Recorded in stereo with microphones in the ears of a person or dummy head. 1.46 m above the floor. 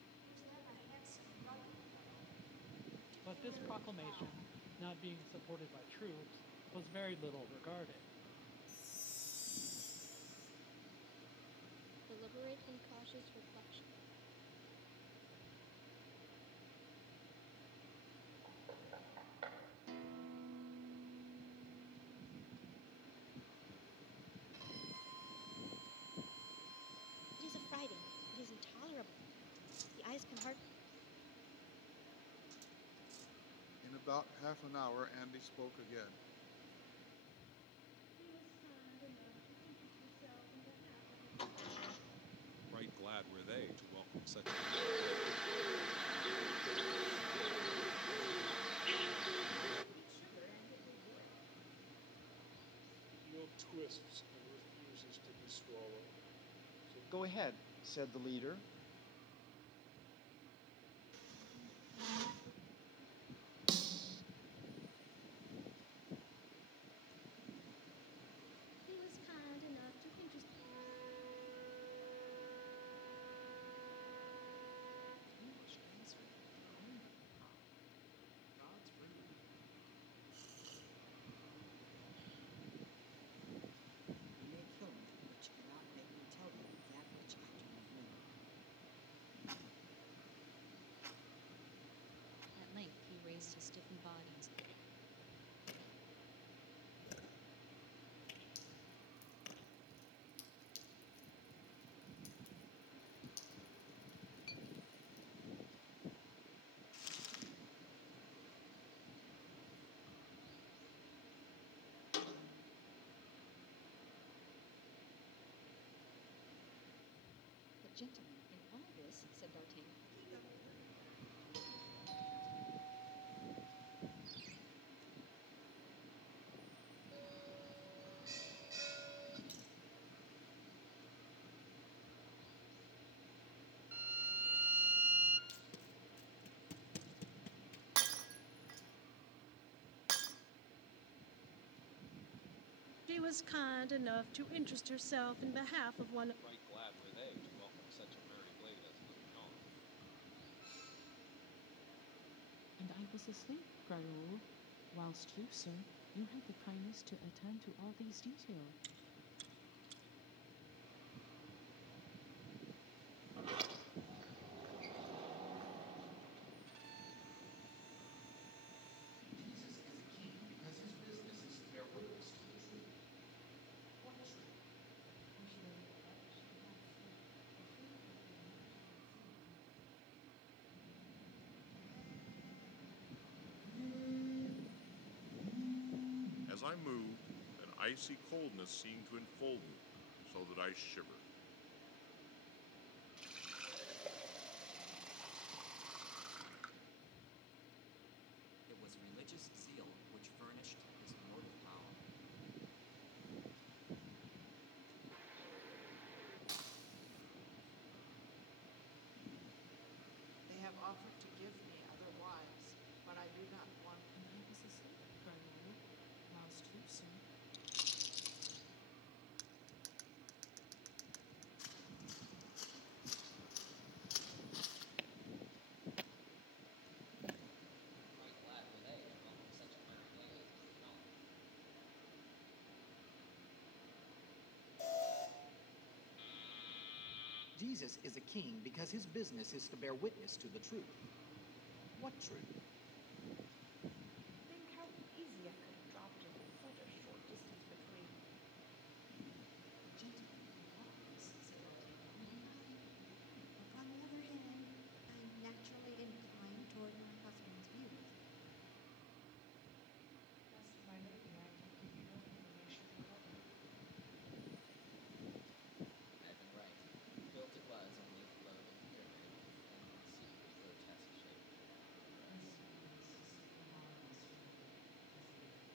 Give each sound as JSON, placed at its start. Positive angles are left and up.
{"t": 0.2, "sound": "a woman speaking", "side_deg": -85, "distance_m": 8.5}
{"t": 3.2, "sound": "a man speaking", "side_deg": 15, "distance_m": 1.0}
{"t": 8.7, "sound": "a chime", "side_deg": 40, "distance_m": 5.0}
{"t": 12.1, "sound": "a woman speaking", "side_deg": -25, "distance_m": 0.7}
{"t": 18.4, "sound": "knocking", "side_deg": -25, "distance_m": 6.0}
{"t": 19.9, "sound": "a guitar", "side_deg": -60, "distance_m": 1.5}
{"t": 24.5, "sound": "a violin", "side_deg": -15, "distance_m": 6.0}
{"t": 27.4, "sound": "a woman speaking", "side_deg": 35, "distance_m": 0.5}
{"t": 29.6, "sound": "a cupboard door", "side_deg": -60, "distance_m": 2.0}
{"t": 33.8, "sound": "a man speaking", "side_deg": 60, "distance_m": 0.6}
{"t": 38.2, "sound": "a woman speaking", "side_deg": 45, "distance_m": 3.0}
{"t": 41.4, "sound": "a sliding door", "side_deg": 35, "distance_m": 1.6}
{"t": 42.7, "sound": "a man speaking", "side_deg": -75, "distance_m": 0.6}
{"t": 44.5, "sound": "a bird", "side_deg": -5, "distance_m": 1.3}
{"t": 49.9, "sound": "a woman speaking", "side_deg": 65, "distance_m": 2.5}
{"t": 53.1, "sound": "a man speaking", "side_deg": -25, "distance_m": 1.7}
{"t": 57.1, "sound": "a man speaking", "side_deg": 25, "distance_m": 0.6}
{"t": 61.1, "sound": "a squeak", "side_deg": -60, "distance_m": 1.2}
{"t": 63.7, "sound": "a snare drum", "side_deg": -25, "distance_m": 0.8}
{"t": 68.9, "sound": "a woman speaking", "side_deg": 65, "distance_m": 1.5}
{"t": 70.6, "sound": "a flute", "side_deg": -40, "distance_m": 3.5}
{"t": 75.3, "sound": "a woman speaking", "side_deg": 70, "distance_m": 3.0}
{"t": 80.3, "sound": "a gasp", "side_deg": -55, "distance_m": 6.5}
{"t": 84.4, "sound": "a man speaking", "side_deg": -50, "distance_m": 2.5}
{"t": 89.5, "sound": "a rattle", "side_deg": -15, "distance_m": 1.4}
{"t": 92.6, "sound": "a woman speaking", "side_deg": -55, "distance_m": 1.4}
{"t": 94.6, "sound": "a clap", "side_deg": 85, "distance_m": 7.0}
{"t": 98.5, "sound": "dripping", "side_deg": 50, "distance_m": 2.5}
{"t": 104.5, "sound": "a clink", "side_deg": 25, "distance_m": 0.7}
{"t": 106.9, "sound": "crumpling", "side_deg": 70, "distance_m": 3.5}
{"t": 112.1, "sound": "a snare drum", "side_deg": 65, "distance_m": 3.5}
{"t": 117.8, "sound": "a woman speaking", "side_deg": 35, "distance_m": 1.7}
{"t": 120.0, "sound": "a man speaking", "side_deg": -80, "distance_m": 8.0}
{"t": 121.5, "sound": "a doorbell", "side_deg": -85, "distance_m": 8.5}
{"t": 124.2, "sound": "a ringtone", "side_deg": -70, "distance_m": 6.5}
{"t": 127.1, "sound": "a bell", "side_deg": -15, "distance_m": 5.5}
{"t": 129.5, "sound": "cutlery clinking", "side_deg": -5, "distance_m": 4.5}
{"t": 133.9, "sound": "a violin", "side_deg": -10, "distance_m": 1.1}
{"t": 135.5, "sound": "tape being pulled", "side_deg": 50, "distance_m": 2.5}
{"t": 138.0, "sound": "breaking glass", "side_deg": -60, "distance_m": 1.2}
{"t": 143.1, "sound": "a woman speaking", "side_deg": -70, "distance_m": 0.7}
{"t": 146.4, "sound": "a man speaking", "side_deg": 30, "distance_m": 1.2}
{"t": 150.6, "sound": "a squeak", "side_deg": 25, "distance_m": 7.5}
{"t": 152.8, "sound": "a woman speaking", "side_deg": 65, "distance_m": 0.6}
{"t": 158.8, "sound": "chewing", "side_deg": -75, "distance_m": 2.5}
{"t": 163.4, "sound": "a sliding door", "side_deg": -30, "distance_m": 4.0}
{"t": 166.7, "sound": "a violin", "side_deg": -55, "distance_m": 3.0}
{"t": 169.3, "sound": "a man speaking", "side_deg": 10, "distance_m": 9.5}
{"t": 175.3, "sound": "a woman speaking", "side_deg": 25, "distance_m": 8.0}
{"t": 180.7, "sound": "a phone buzzing", "side_deg": 35, "distance_m": 6.0}
{"t": 186.5, "sound": "a man speaking", "side_deg": 75, "distance_m": 0.6}
{"t": 193.2, "sound": "a running tap", "side_deg": 0, "distance_m": 0.8}
{"t": 198.7, "sound": "a man speaking", "side_deg": 80, "distance_m": 2.5}
{"t": 205.1, "sound": "a bird", "side_deg": -10, "distance_m": 1.0}
{"t": 206.5, "sound": "dishes clattering", "side_deg": -20, "distance_m": 3.0}
{"t": 210.5, "sound": "a woman speaking", "side_deg": -70, "distance_m": 2.5}
{"t": 214.2, "sound": "a woman speaking", "side_deg": 60, "distance_m": 1.4}
{"t": 217.5, "sound": "a pop", "side_deg": 60, "distance_m": 2.0}
{"t": 219.4, "sound": "cutlery clinking", "side_deg": -55, "distance_m": 1.0}
{"t": 221.6, "sound": "footsteps", "side_deg": 75, "distance_m": 6.0}
{"t": 225.0, "sound": "a clap", "side_deg": -10, "distance_m": 1.1}
{"t": 228.2, "sound": "a man speaking", "side_deg": -30, "distance_m": 7.0}
{"t": 234.8, "sound": "an alarm", "side_deg": 45, "distance_m": 5.5}
{"t": 236.2, "sound": "a buzzer", "side_deg": 70, "distance_m": 4.5}
{"t": 237.6, "sound": "a man speaking", "side_deg": 15, "distance_m": 1.3}
{"t": 244.5, "sound": "a woman speaking", "side_deg": -5, "distance_m": 2.5}
{"t": 249.8, "sound": "a woman speaking", "side_deg": 85, "distance_m": 10.0}
{"t": 253.6, "sound": "a woman speaking", "side_deg": 80, "distance_m": 2.5}
{"t": 260.5, "sound": "a woman speaking", "side_deg": 5, "distance_m": 6.0}
{"t": 266.2, "sound": "a man speaking", "side_deg": 25, "distance_m": 1.9}
{"t": 272.1, "sound": "a woman speaking", "side_deg": 80, "distance_m": 9.0}